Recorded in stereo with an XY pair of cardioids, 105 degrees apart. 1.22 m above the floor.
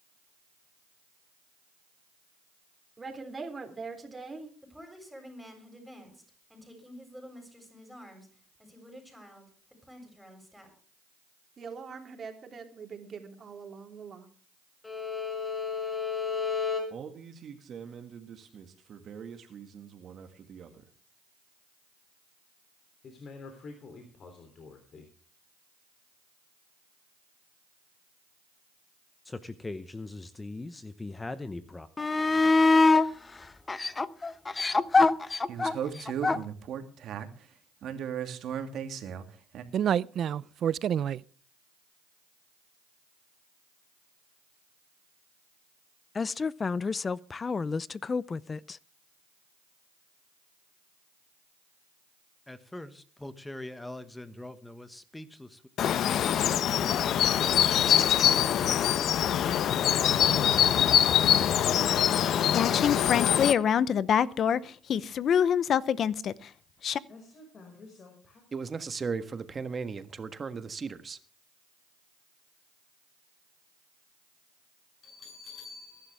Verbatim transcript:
Reckon they weren't there today? The portly serving man had advanced, and taking his little mistress in his arms, as he would a child, had planted her on the step. The alarm had evidently been given all along the line. All these he examined and dismissed for various reasons, one after the other. His manner frequently puzzled Dorothy. Such occasions as these, if he had any prop. He was hove to on a port tack under a storm staysail. And good night now, for it's getting late. Esther found herself powerless to cope with it. At first, Pulcheria Alexandrovna was speechless. With Dashing frantically around to the back door, he threw himself against it. Sh Esther found herself it was necessary for the Panamanian to return to the Cedars.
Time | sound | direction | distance
3.0 | a woman speaking | 20° right | 3.5 m
4.6 | a woman speaking | straight ahead | 7.5 m
11.6 | a woman speaking | 40° right | 3.5 m
14.8 | a violin | 20° left | 6.5 m
16.9 | a man speaking | 55° right | 1.9 m
23.0 | a man speaking | 50° left | 3 m
29.2 | a man speaking | 20° left | 0.8 m
32.0 | a shout | 25° left | 1.0 m
35.5 | a man speaking | 65° right | 2.5 m
39.7 | a man speaking | 55° right | 0.6 m
46.1 | a woman speaking | 30° left | 0.5 m
52.5 | a man speaking | 10° left | 1.5 m
55.8 | a bird | 65° left | 0.8 m
62.5 | a woman speaking | 60° left | 0.8 m
67.1 | a woman speaking | 45° left | 5.5 m
68.5 | a man speaking | 30° right | 1.4 m
75.0 | a bell | 60° left | 9.5 m